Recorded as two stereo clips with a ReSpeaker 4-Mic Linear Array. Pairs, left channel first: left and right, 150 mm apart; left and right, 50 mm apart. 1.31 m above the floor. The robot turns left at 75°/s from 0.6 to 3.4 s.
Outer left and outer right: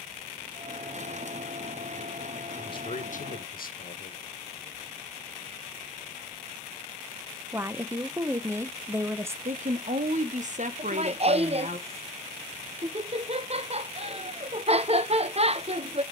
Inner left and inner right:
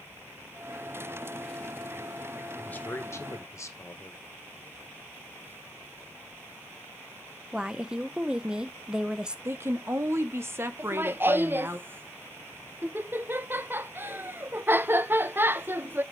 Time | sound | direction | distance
2.6 | a man speaking | 160° left | 1.2 m
7.5 | a woman speaking | 20° right (ahead or behind) | 0.7 m
9.4 | a woman speaking | 60° right (ahead or behind) | 1.0 m
10.8 | laughter | 45° right (ahead or behind) | 0.5 m